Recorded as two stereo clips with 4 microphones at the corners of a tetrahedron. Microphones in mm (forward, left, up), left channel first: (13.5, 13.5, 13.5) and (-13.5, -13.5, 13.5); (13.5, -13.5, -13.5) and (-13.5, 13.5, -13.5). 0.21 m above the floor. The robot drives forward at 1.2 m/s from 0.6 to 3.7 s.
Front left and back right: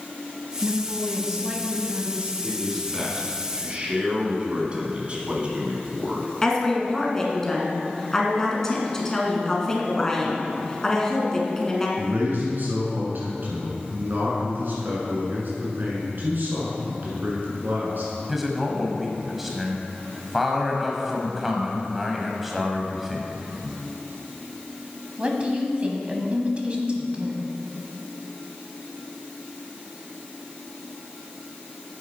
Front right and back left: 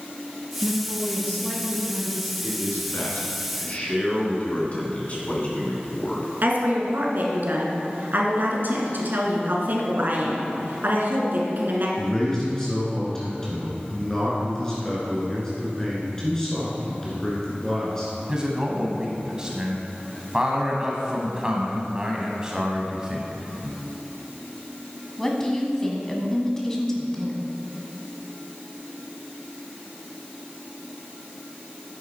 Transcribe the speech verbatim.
Napoleon slightly turns. It is best to share with your attendants what is going forward. As for your part, Lady Dunn, I will not attempt to tell you how thankful I am, but I hope that you can imagine. He raised himself on tiptoe, knocked with his knuckle against the pane too softly to break the glass. Is it normal weakness, then? Far enough from common, I am sorry to think. What do you think of an invitation to dinner?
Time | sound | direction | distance
0.6 | a woman speaking | 30° right | 2 m
2.4 | a man speaking | 45° right | 2.5 m
6.4 | a woman speaking | 120° left | 2 m
12.0 | a man speaking | 120° right | 2.5 m
18.3 | a man speaking | 145° left | 1.0 m
25.2 | a woman speaking | 115° right | 1.5 m